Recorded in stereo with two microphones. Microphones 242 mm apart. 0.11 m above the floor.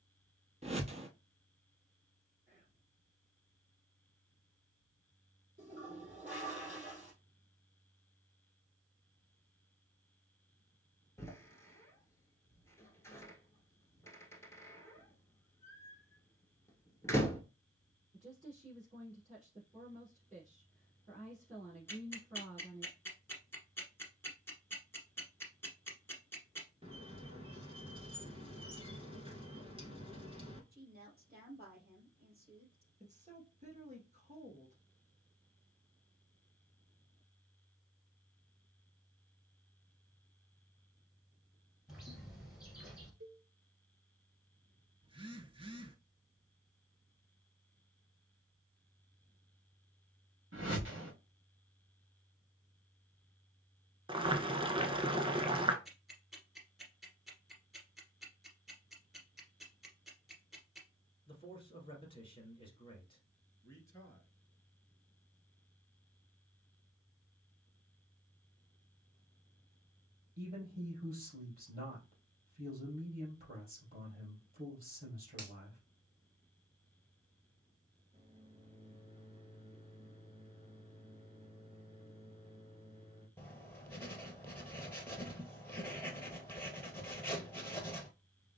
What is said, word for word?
Just as she was going to touch the foremost fish, her eyes fell on a green frog on his. She knelt down by him and soothed. It's so bitterly cold. The force of repetition is great. Retie. Even he who sleeps not feels a medium press upon him full of sinister life.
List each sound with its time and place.
0.6 s a whoosh: 25° right (ahead or behind), 0.7 m
2.5 s whispering: 30° right (ahead or behind), 3.5 m
5.6 s a toilet flushing: 30° right (ahead or behind), 3.5 m
11.2 s a door slam: 10° left (ahead or behind), 1.3 m
18.1 s a woman speaking: 25° right (ahead or behind), 3 m
21.9 s ticking: 10° left (ahead or behind), 1.2 m
26.8 s a squeak: 25° right (ahead or behind), 1.1 m
30.7 s a woman speaking: 40° right (ahead or behind), 3 m
33.0 s a woman speaking: 30° right (ahead or behind), 1.6 m
41.9 s a bird: 5° right (ahead or behind), 2 m
43.2 s a cowbell: 55° right (ahead or behind), 1.3 m
45.0 s a phone buzzing: 20° right (ahead or behind), 0.7 m
50.5 s a whoosh: 55° right (ahead or behind), 2 m
54.1 s boiling: 20° right (ahead or behind), 0.7 m
55.9 s ticking: centre (ahead or behind), 1.8 m
61.3 s a man speaking: 20° left (ahead or behind), 1.5 m
63.6 s a man speaking: 10° left (ahead or behind), 1.9 m
70.4 s a man speaking: 40° right (ahead or behind), 3.5 m
75.4 s a finger snap: 45° right (ahead or behind), 1.6 m
78.1 s a microwave: 25° right (ahead or behind), 2 m
83.4 s writing: 10° left (ahead or behind), 1.0 m